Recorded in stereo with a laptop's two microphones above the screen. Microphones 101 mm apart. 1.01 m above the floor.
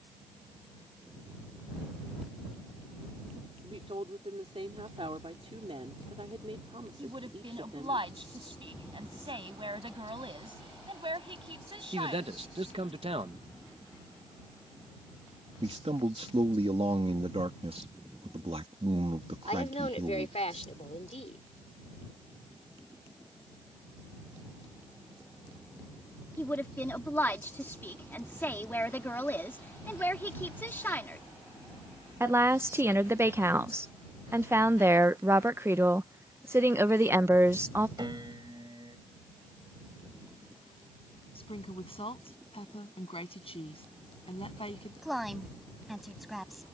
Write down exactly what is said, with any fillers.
To be told within the same half hour by two men that I had made promises. He would have been obliged to speak and say where the girl is and where he keeps his He's a dentist. Just come to town. We stumbled slowly along in the darkness with the black moon of the cranky I have known it very fashionable indeed. He would have been obliged to speak and say where the girl is and where he keeps his shiners. At last he entered the bakehouse and found there Robert Creedle sitting over the embers off. Sprinkle with salt, pepper, and grated cheese, and let bake it. Climb, answered Scraps.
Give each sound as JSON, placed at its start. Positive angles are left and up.
{"t": 3.6, "sound": "a woman speaking", "side_deg": -65}
{"t": 7.0, "sound": "a woman speaking", "side_deg": -50}
{"t": 11.9, "sound": "a man speaking", "side_deg": -60}
{"t": 15.6, "sound": "a man speaking", "side_deg": -60}
{"t": 19.5, "sound": "a woman speaking", "side_deg": 80}
{"t": 26.4, "sound": "a woman speaking", "side_deg": 20}
{"t": 32.2, "sound": "a woman speaking", "side_deg": -25}
{"t": 38.0, "sound": "a piano", "side_deg": -45}
{"t": 41.4, "sound": "a woman speaking", "side_deg": 60}
{"t": 45.0, "sound": "a woman speaking", "side_deg": 0}